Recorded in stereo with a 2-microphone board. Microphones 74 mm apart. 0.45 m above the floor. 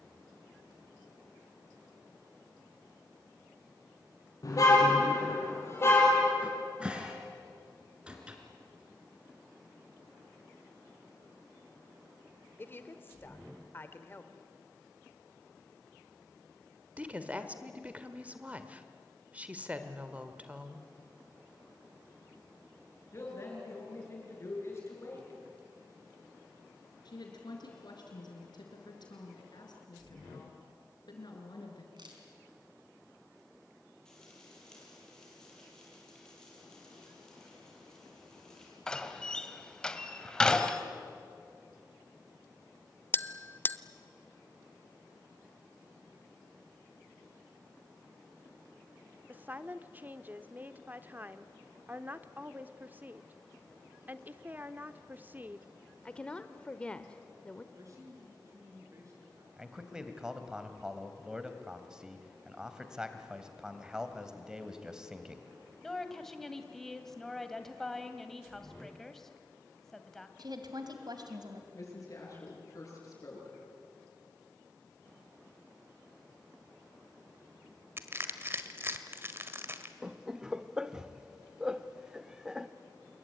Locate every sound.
4.4 s a car horn: 50° left (ahead or behind), 6.5 m; by 6.3 s 30° left (ahead or behind), 6.5 m
6.4 s a cupboard door: 15° right (ahead or behind), 3 m
12.6 s a woman speaking: 30° left (ahead or behind), 1.8 m
17.0 s a woman speaking: 20° right (ahead or behind), 1.7 m
23.1 s a man speaking: 35° left (ahead or behind), 8 m
27.1 s a woman speaking: 70° left (ahead or behind), 5.5 m
32.0 s a camera shutter: 75° right (ahead or behind), 4.5 m
34.0 s frying: 10° left (ahead or behind), 7.5 m
38.9 s a door slam: 10° left (ahead or behind), 1.5 m
43.1 s a bell: 30° left (ahead or behind), 0.6 m
49.3 s a woman speaking: 25° right (ahead or behind), 0.7 m
56.0 s a woman speaking: 15° left (ahead or behind), 1.1 m
57.8 s a man speaking: 45° right (ahead or behind), 7 m
59.6 s a man speaking: 10° right (ahead or behind), 2 m
65.8 s a woman speaking: 5° left (ahead or behind), 2.0 m
70.4 s a woman speaking: 65° right (ahead or behind), 2.5 m
71.7 s a woman speaking: 45° left (ahead or behind), 9.5 m
78.0 s crushing: 35° right (ahead or behind), 1.4 m
80.0 s laughter: 10° right (ahead or behind), 0.9 m